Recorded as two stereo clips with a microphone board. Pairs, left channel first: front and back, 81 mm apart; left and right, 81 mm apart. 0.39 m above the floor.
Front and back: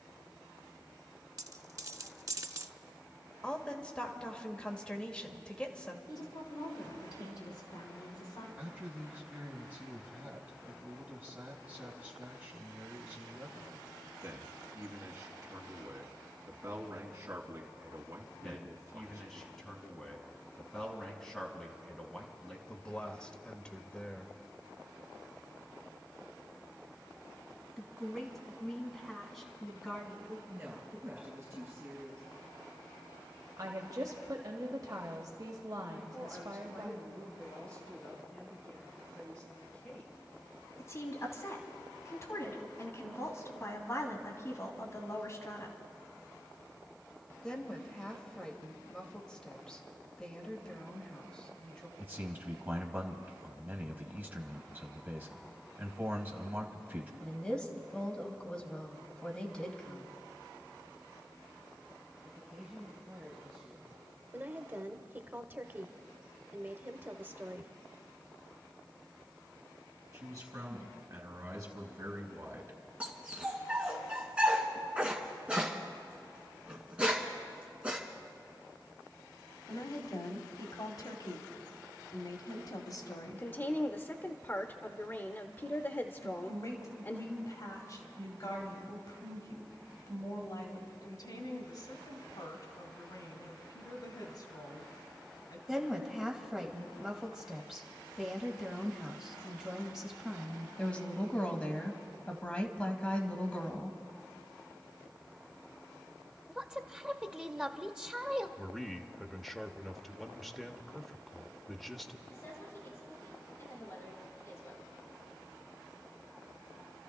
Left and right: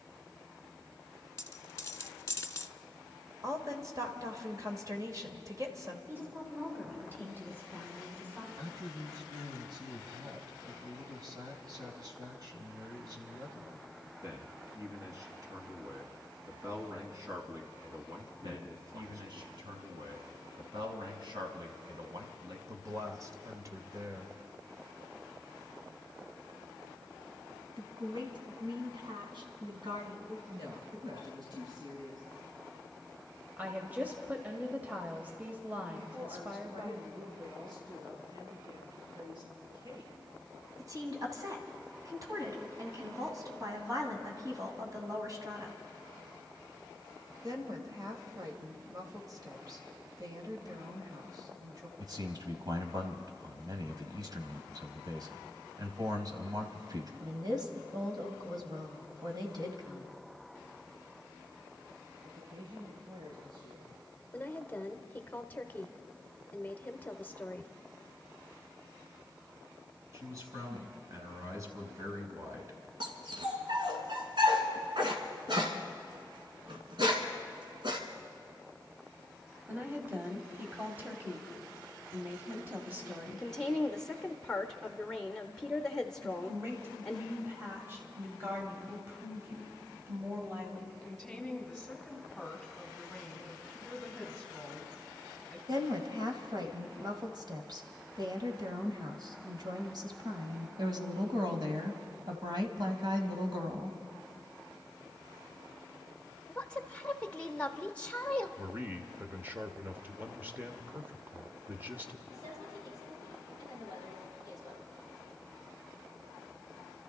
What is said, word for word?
All then stalked off in consternation to get some. It is not longer pertained to his family and society. After the experience he had had, it would have sat satisfaction where it was irreparable. Then, even as she turned away, the bell rang sharply, and a white light. Then, even as she turned away, the bell rang sharply, and a white light. The blast entered there. The great green patch in the garden. No, the pressure was too serious. I have just put under the tiles these lines oh, inspired by you. They all stood up and began to praise Kate. It seemed upset, contorted, and convulsed by a violent upheaval of the lower strata. Then with half-frightened, muffled steps, they entered their own house. It seems to be quite abundant on many of the eastern mountains of the basin, and forms a marked feature. And in this the old oak was wrong, for they did come. When I had done, he called Turkey, and made him tell the story. She was frowning, and her eyes were very wide. When I had done, he called Turkey, and made him tell the story. Containing the second part of the reign of Peter the Headstrong. The great green patch in the garden will prove you more lively. Containing the second part of the reign of Peter the Headstrong. Then with half-frightened, muffled steps, they entered their own house and joined Missus Prime. There was a little girl there, a bright, black-eyed little girl. What a perfectly lovely child! Marie had been sharp enough to understand perfectly the gist of it. He says what he thinks of me, and then the weather is well.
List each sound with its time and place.
1.4 s a dropped coin: 140° left, 0.6 m
3.4 s a woman speaking: 75° right, 1.8 m
6.1 s a woman speaking: 30° right, 4.5 m
8.6 s a man speaking: 115° right, 2.0 m
14.2 s a man speaking: 135° right, 3.5 m
18.4 s a man speaking: 85° right, 3 m
22.7 s a man speaking: 75° right, 1.3 m
27.8 s a woman speaking: 90° right, 3 m
30.5 s a woman speaking: 120° right, 7.5 m
33.6 s a woman speaking: 155° right, 1.3 m
36.0 s a woman speaking: 80° right, 6.5 m
40.8 s a woman speaking: 50° right, 3 m
47.4 s a woman speaking: 80° right, 2 m
52.0 s a man speaking: 115° right, 1.9 m
57.2 s a woman speaking: 80° right, 2.5 m
62.2 s a man speaking: 100° right, 6.5 m
64.3 s a woman speaking: 140° left, 1.0 m
70.1 s a man speaking: 135° right, 4.5 m
73.0 s a dog barking: 105° right, 2.0 m
79.7 s a woman speaking: 30° right, 2.0 m
83.4 s a woman speaking: 15° left, 0.8 m
86.2 s a woman speaking: 35° right, 2.5 m
91.0 s a woman speaking: 5° right, 2.5 m
95.7 s a woman speaking: 100° right, 1.9 m
100.8 s a woman speaking: 75° right, 1.9 m
106.5 s a woman speaking: 130° left, 1.0 m
108.6 s a man speaking: 90° right, 0.9 m
112.3 s a woman speaking: 60° right, 6 m